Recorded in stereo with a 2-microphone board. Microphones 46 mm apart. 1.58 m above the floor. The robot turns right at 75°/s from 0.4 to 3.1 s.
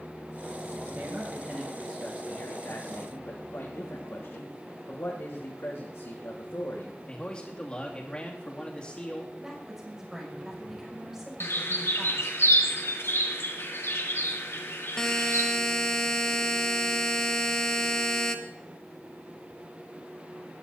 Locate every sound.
0.9 s a man speaking: 45° right, 2.0 m; by 7.0 s 115° left, 2.0 m
7.1 s a man speaking: 20° left (ahead or behind), 2.5 m
9.4 s a woman speaking: 15° right (ahead or behind), 7 m
11.4 s a bird: 70° left (ahead or behind), 1.9 m
15.0 s a buzzer: 10° left (ahead or behind), 1.1 m